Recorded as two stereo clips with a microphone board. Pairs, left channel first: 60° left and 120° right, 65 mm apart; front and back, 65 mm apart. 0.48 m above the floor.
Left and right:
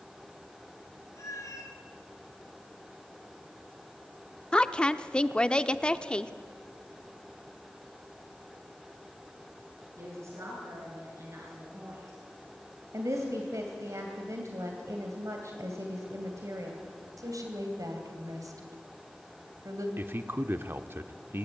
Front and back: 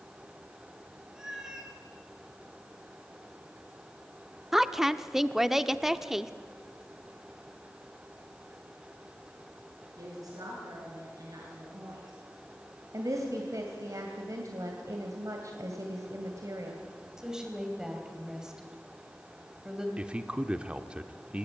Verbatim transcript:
I can't think where they get their teeth. And this befits the act of intellect inasmuch as it is immaterial. So she lay back and rested. If he could have helped it, he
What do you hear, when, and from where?
1.1 s a cat meowing: 100° left, 2.5 m
4.5 s a woman speaking: 105° left, 0.7 m
10.0 s a woman speaking: 165° right, 6 m
12.9 s a woman speaking: 155° right, 2.5 m
17.2 s a woman speaking: 100° right, 3 m
20.0 s a man speaking: 120° right, 0.8 m